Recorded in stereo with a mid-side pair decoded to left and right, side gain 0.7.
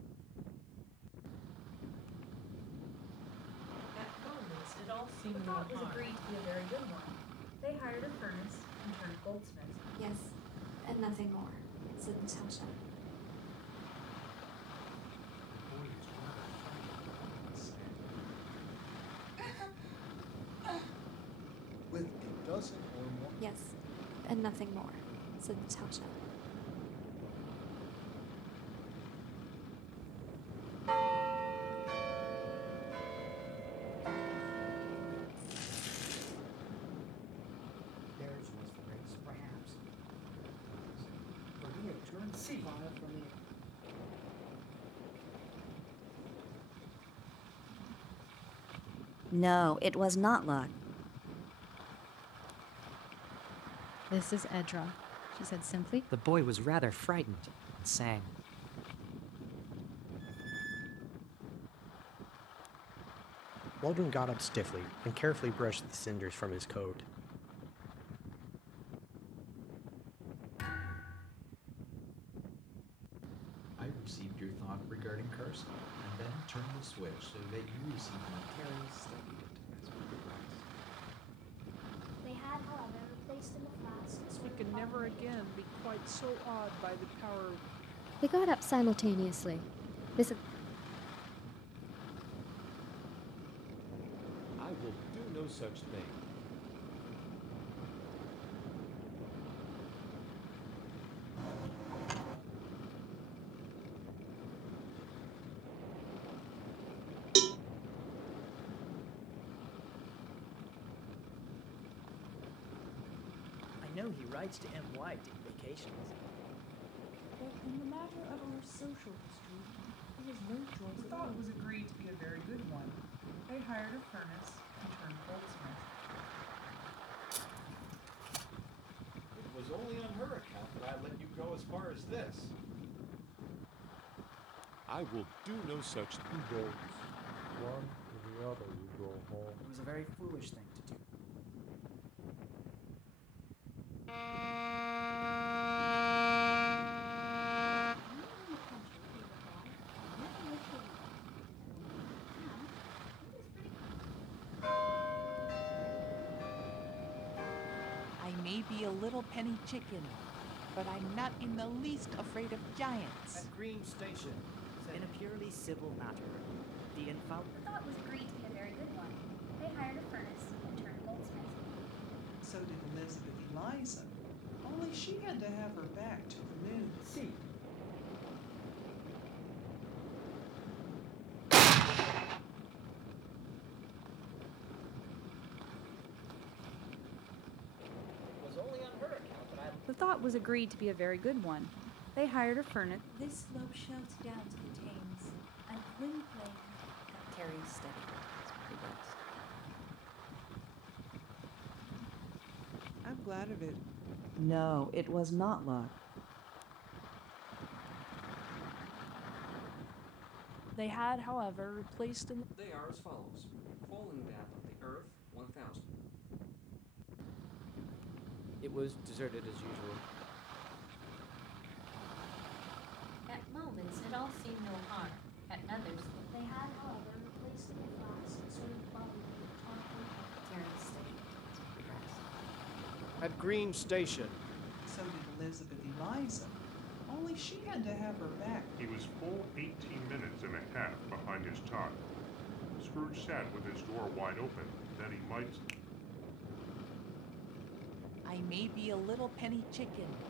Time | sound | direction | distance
4.0 | a woman speaking | 35° right | 6.5 m
5.3 | a woman speaking | 45° left | 6.5 m
10.0 | a woman speaking | 60° right | 5 m
15.5 | a man speaking | 65° left | 5.5 m
19.4 | a gasp | 30° right | 9 m
21.9 | a man speaking | 55° left | 2.5 m
23.4 | a woman speaking | 50° right | 1.1 m
29.9 | a bell | 35° right | 1.4 m
35.4 | crumpling | 65° left | 4 m
38.2 | a man speaking | 20° right | 5.5 m
42.3 | a man speaking | 10° right | 6.5 m
49.3 | a woman speaking | 5° left | 0.5 m
54.1 | a woman speaking | 45° left | 0.5 m
56.1 | a man speaking | 65° right | 0.6 m
60.2 | a squeak | 30° right | 2 m
63.8 | a man speaking | 15° left | 0.7 m
70.6 | a thud | 45° left | 6.5 m
73.8 | a man speaking | 5° right | 5.5 m
78.5 | a woman speaking | 30° right | 6 m
82.2 | a woman speaking | 45° right | 7.5 m
84.4 | a woman speaking | 70° right | 0.7 m
88.2 | a woman speaking | 10° left | 0.5 m
94.6 | a man speaking | 10° right | 1.4 m
101.4 | a bell | 15° right | 6 m
107.3 | a cowbell | 50° right | 0.7 m
113.8 | a man speaking | 10° left | 1.9 m
117.4 | a woman speaking | 40° left | 2 m
121.0 | a woman speaking | 25° right | 8 m
127.3 | tape being pulled | 40° right | 8 m
129.3 | a man speaking | 20° right | 7 m
134.9 | a man speaking | 30° right | 0.6 m
136.3 | a man speaking | 35° right | 1.2 m
139.6 | a man speaking | 25° right | 3.5 m
144.1 | a violin | 20° left | 0.6 m
148.1 | a woman speaking | 15° left | 4 m
153.8 | a bell | 55° left | 5 m
158.2 | a man speaking | 15° right | 0.9 m
163.3 | a man speaking | 5° right | 3 m
164.9 | a man speaking | 50° right | 1.5 m
167.5 | a woman speaking | 30° right | 9 m
172.4 | a woman speaking | 65° left | 3.5 m
177.0 | a man speaking | 10° left | 2 m
181.5 | an explosion | 50° right | 1.0 m
188.2 | a man speaking | 35° right | 8.5 m
189.9 | a woman speaking | 65° right | 0.7 m
193.1 | a woman speaking | 25° left | 4 m
197.3 | a woman speaking | 25° right | 2.5 m
203.0 | a woman speaking | 25° right | 0.8 m
204.4 | a woman speaking | 50° right | 0.7 m
210.8 | a woman speaking | 15° left | 0.6 m
212.5 | a man speaking | 50° left | 6.5 m
218.6 | a man speaking | 5° right | 1.3 m
223.3 | a woman speaking | 35° right | 8.5 m
226.3 | a woman speaking | 55° left | 5 m
230.4 | a woman speaking | 35° left | 6 m
233.2 | a man speaking | 20° left | 0.9 m
234.9 | a woman speaking | 35° left | 3.5 m
238.8 | a man speaking | 15° right | 4 m
245.7 | a finger snap | 5° right | 0.9 m
248.2 | a man speaking | 70° right | 1.0 m